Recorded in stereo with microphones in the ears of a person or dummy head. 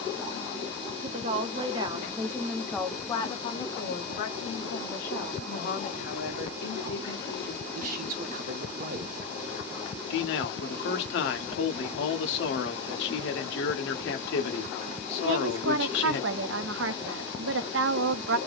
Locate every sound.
1.0 s a woman speaking: 50° right (ahead or behind), 1.2 m; by 5.4 s 60° left (ahead or behind), 1.6 m
5.5 s a woman speaking: 70° left (ahead or behind), 1.3 m
7.7 s a man speaking: 45° right (ahead or behind), 0.7 m
10.1 s a man speaking: 85° left, 1.2 m
15.2 s a woman speaking: 80° right, 0.7 m